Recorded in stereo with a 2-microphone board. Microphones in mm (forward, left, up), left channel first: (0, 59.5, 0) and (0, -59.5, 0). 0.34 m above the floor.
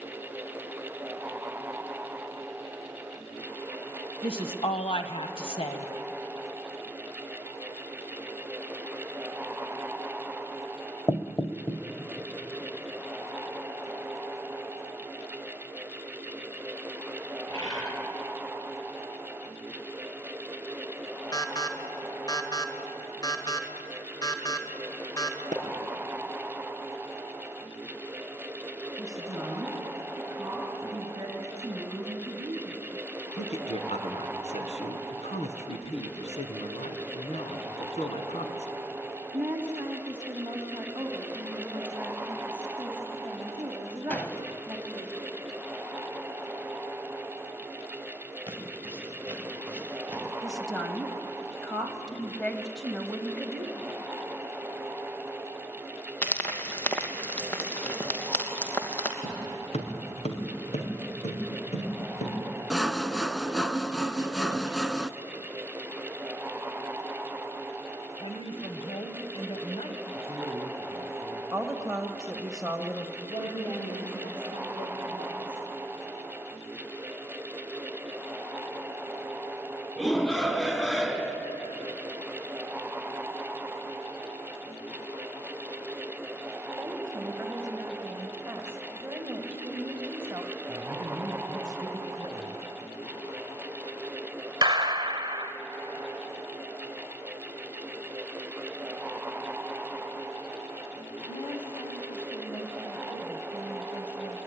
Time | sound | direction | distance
4.2 | a woman speaking | 55° left (ahead or behind) | 1.7 m
11.1 | knocking | 25° left (ahead or behind) | 0.9 m
17.5 | a bird | 35° left (ahead or behind) | 4.5 m
21.3 | an alarm | 35° left (ahead or behind) | 1.9 m
25.5 | a splash | 40° left (ahead or behind) | 4.5 m
29.0 | a woman speaking | 25° right (ahead or behind) | 4.5 m
33.3 | a man speaking | 65° left (ahead or behind) | 3 m
39.3 | a woman speaking | 15° right (ahead or behind) | 2.5 m
44.1 | a gunshot | 15° left (ahead or behind) | 1.6 m
48.5 | footsteps | 20° right (ahead or behind) | 6 m
50.4 | a woman speaking | 5° left (ahead or behind) | 2 m
56.2 | frying | 15° left (ahead or behind) | 2.5 m
59.2 | footsteps | 50° left (ahead or behind) | 4 m
62.7 | sawing | centre (ahead or behind) | 0.7 m
68.2 | a woman speaking | 50° left (ahead or behind) | 1.8 m
70.1 | a man speaking | 30° right (ahead or behind) | 5 m
71.5 | a woman speaking | 5° right (ahead or behind) | 1.7 m
73.3 | a woman speaking | 45° left (ahead or behind) | 7.5 m
80.0 | a shout | 5° left (ahead or behind) | 3.5 m
86.8 | a woman speaking | 15° right (ahead or behind) | 1.5 m
90.7 | a man speaking | 25° right (ahead or behind) | 4.5 m
94.6 | a gunshot | 35° right (ahead or behind) | 1.3 m
101.3 | a woman speaking | 45° left (ahead or behind) | 2.5 m